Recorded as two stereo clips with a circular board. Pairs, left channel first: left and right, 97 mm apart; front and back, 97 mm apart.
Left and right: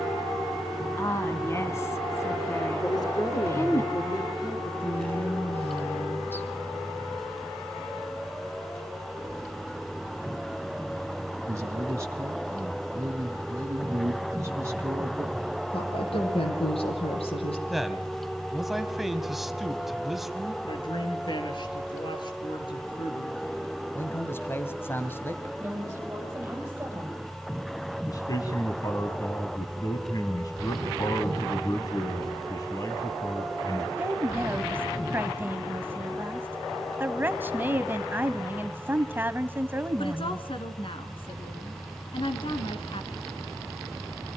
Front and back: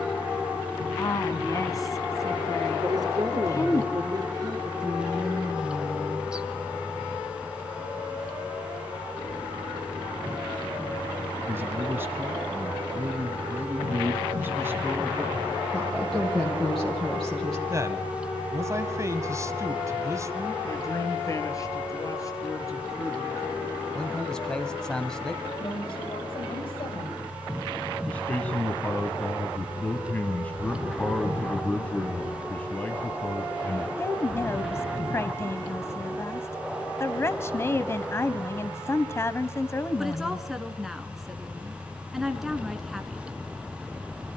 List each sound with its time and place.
1.0 s a woman speaking: 40° left, 2.5 m
2.8 s a woman speaking: 135° left, 4 m
4.8 s a woman speaking: 115° left, 1.3 m
11.5 s a man speaking: 125° right, 1.6 m
15.7 s a woman speaking: 85° left, 7.5 m
17.7 s a man speaking: 175° right, 1.7 m
20.6 s a man speaking: 55° left, 4 m
23.9 s a man speaking: 70° left, 1.4 m
25.6 s a woman speaking: 20° right, 7.5 m
28.1 s a man speaking: 70° left, 2.0 m
34.0 s a woman speaking: 40° right, 1.3 m
40.0 s a woman speaking: 95° left, 2 m